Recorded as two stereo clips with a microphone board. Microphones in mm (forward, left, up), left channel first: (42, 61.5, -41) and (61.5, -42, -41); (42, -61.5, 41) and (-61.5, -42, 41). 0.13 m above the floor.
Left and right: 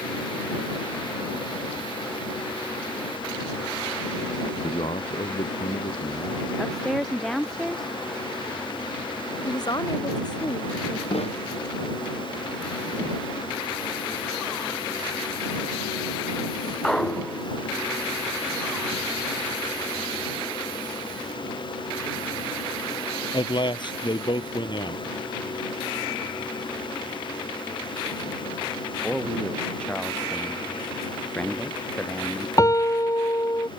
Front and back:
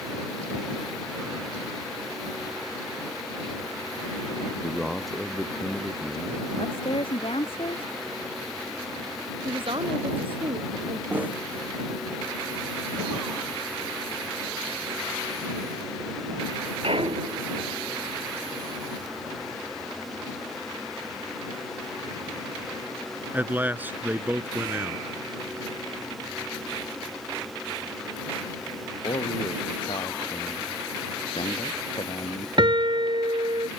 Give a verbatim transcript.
Off of the cannabis now? Upstairs and downstairs? He was unable to sleep. At last, they both went out. Or we were Charles and Brenda for them.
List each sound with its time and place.
4.6 s a man speaking: 75° left
6.6 s a woman speaking: 15° left
9.4 s a woman speaking: 145° left
11.1 s a snare drum: 95° left
16.8 s a clunk: straight behind
23.3 s a man speaking: 100° left
29.0 s a man speaking: 20° left
32.6 s a piano: 150° left